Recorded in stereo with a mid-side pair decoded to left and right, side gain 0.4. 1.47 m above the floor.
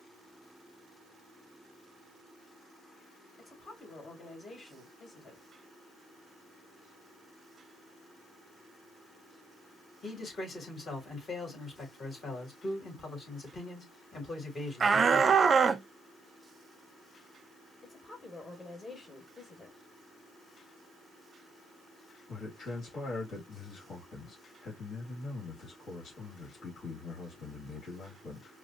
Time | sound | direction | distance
3.4 | a woman speaking | 55° left | 2.5 m
10.0 | a man speaking | 50° left | 3 m
14.8 | a shout | 40° right | 0.6 m
17.8 | a woman speaking | 30° left | 1.9 m
22.3 | a man speaking | 60° left | 2.0 m